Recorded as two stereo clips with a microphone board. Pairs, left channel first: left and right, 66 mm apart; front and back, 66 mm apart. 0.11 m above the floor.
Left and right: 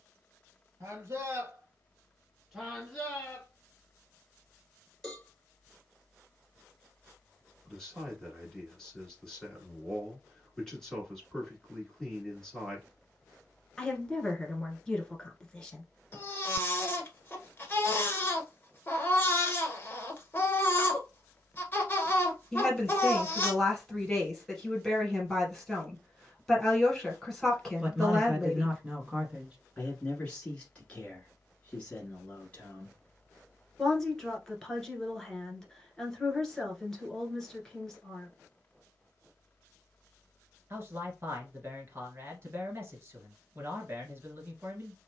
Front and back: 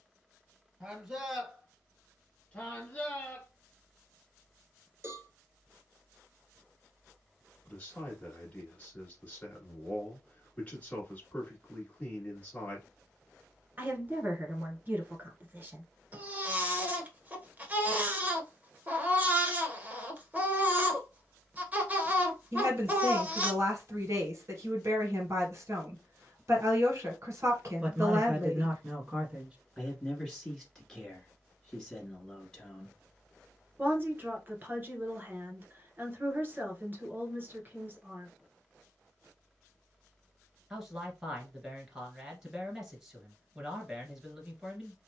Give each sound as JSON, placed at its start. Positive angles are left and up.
{"t": 0.8, "sound": "a man speaking", "azimuth_deg": -105, "distance_m": 1.7}
{"t": 5.0, "sound": "a cowbell", "azimuth_deg": 165, "distance_m": 1.2}
{"t": 7.7, "sound": "a man speaking", "azimuth_deg": 15, "distance_m": 1.5}
{"t": 13.8, "sound": "a woman speaking", "azimuth_deg": 155, "distance_m": 1.3}
{"t": 16.1, "sound": "a baby crying", "azimuth_deg": 130, "distance_m": 1.0}
{"t": 22.5, "sound": "a woman speaking", "azimuth_deg": 175, "distance_m": 2.0}
{"t": 27.8, "sound": "a man speaking", "azimuth_deg": -135, "distance_m": 1.1}
{"t": 29.8, "sound": "a man speaking", "azimuth_deg": 55, "distance_m": 1.1}
{"t": 33.8, "sound": "a woman speaking", "azimuth_deg": 165, "distance_m": 1.3}
{"t": 40.7, "sound": "a man speaking", "azimuth_deg": -100, "distance_m": 1.7}